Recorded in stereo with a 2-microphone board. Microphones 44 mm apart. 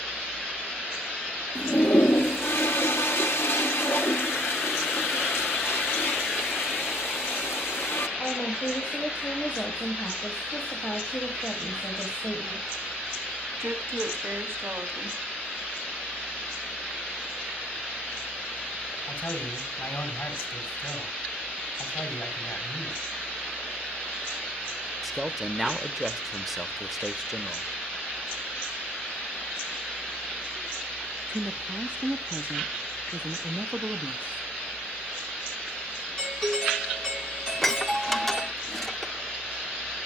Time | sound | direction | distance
1.6 | a toilet flushing | 70° left (ahead or behind) | 1.1 m
8.2 | a woman speaking | 45° left (ahead or behind) | 4 m
13.6 | a woman speaking | 70° right (ahead or behind) | 2.5 m
19.1 | a man speaking | 65° left (ahead or behind) | 4 m
25.0 | a man speaking | centre (ahead or behind) | 0.8 m
31.3 | a woman speaking | 45° right (ahead or behind) | 0.7 m
36.2 | a doorbell | 15° left (ahead or behind) | 7.5 m
37.5 | dishes clattering | 5° left (ahead or behind) | 0.5 m